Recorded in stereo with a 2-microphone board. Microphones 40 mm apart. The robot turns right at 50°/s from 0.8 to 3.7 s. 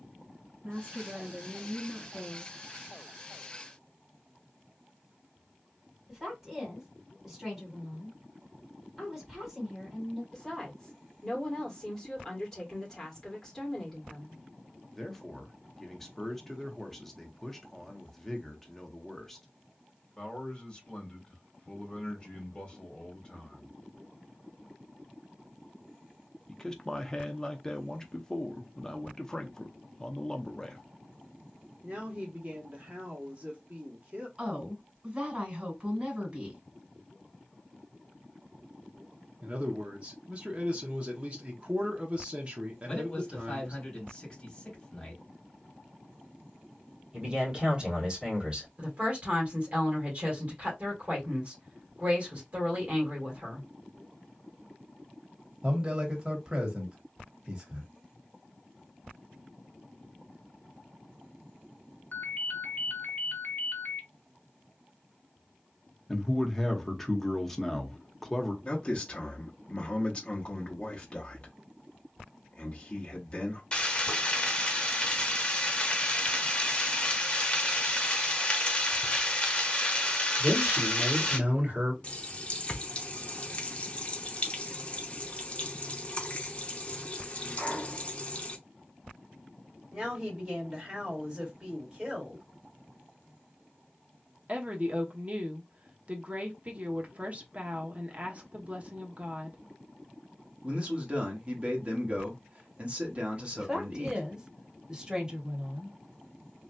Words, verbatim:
Master Brandon, you need not go. The fact is, the stranger went on, I was passing here and... Besides, no one else seems to have undertaken the task of exterminating them. Therefore, giving spurs to their horses, they pushed on with vigor to know the worst. Bowers is splendid, full of energy and bustle all the time. He kissed my hand like that once before when I went to Frankfurt on the lumber raft. Now he began to howl as if being killed. Oh, that I hope will never be. In other words, Mister Edison was at least a quarter of a century ahead of the times. When it was the five hundred sixty-sixth night, he began counting on his fingers. For the first time since Eleanor had chosen to cut their acquaintance, Grace was thoroughly angry with her. Some delegates are present, he said. And who would have her two girls now? Clever. About this time, Muhammad's uncle and wife died, and he had been... Then she made known her... Now he began to howl as if being killed. Ever the oak knew the gray figure would first bow and ask the blessing of God. When this was done, he bade them go and sit down to supper and eat. The fact is, the stranger went on,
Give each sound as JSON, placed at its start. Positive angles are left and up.
{"t": 0.6, "sound": "a woman speaking", "azimuth_deg": -60, "distance_m": 0.8}
{"t": 6.1, "sound": "a woman speaking", "side_deg": -10, "distance_m": 2.5}
{"t": 10.3, "sound": "a woman speaking", "side_deg": 10, "distance_m": 2.0}
{"t": 14.9, "sound": "a man speaking", "side_deg": 10, "distance_m": 0.8}
{"t": 20.1, "sound": "a man speaking", "side_deg": 25, "distance_m": 1.8}
{"t": 26.5, "sound": "a man speaking", "side_deg": 15, "distance_m": 0.6}
{"t": 31.8, "sound": "a woman speaking", "side_deg": -35, "distance_m": 1.3}
{"t": 34.4, "sound": "a woman speaking", "side_deg": -25, "distance_m": 2.5}
{"t": 39.4, "sound": "a man speaking", "side_deg": -30, "distance_m": 0.8}
{"t": 42.8, "sound": "a man speaking", "side_deg": 25, "distance_m": 2.0}
{"t": 47.1, "sound": "a man speaking", "side_deg": -20, "distance_m": 1.8}
{"t": 48.8, "sound": "a woman speaking", "side_deg": -40, "distance_m": 1.6}
{"t": 55.6, "sound": "a man speaking", "side_deg": -20, "distance_m": 1.1}
{"t": 62.1, "sound": "a ringtone", "side_deg": 50, "distance_m": 0.7}
{"t": 66.1, "sound": "a man speaking", "side_deg": 10, "distance_m": 0.8}
{"t": 68.6, "sound": "a man speaking", "side_deg": 30, "distance_m": 1.0}
{"t": 73.7, "sound": "frying", "side_deg": 30, "distance_m": 0.9}
{"t": 80.4, "sound": "a man speaking", "side_deg": -35, "distance_m": 2.5}
{"t": 82.0, "sound": "a running tap", "side_deg": 30, "distance_m": 0.7}
{"t": 87.6, "sound": "a clunk", "side_deg": 25, "distance_m": 1.5}
{"t": 89.9, "sound": "a woman speaking", "side_deg": -20, "distance_m": 2.5}
{"t": 94.5, "sound": "a woman speaking", "side_deg": -35, "distance_m": 0.8}
{"t": 100.6, "sound": "a man speaking", "side_deg": -30, "distance_m": 1.3}
{"t": 103.5, "sound": "a woman speaking", "side_deg": -20, "distance_m": 0.9}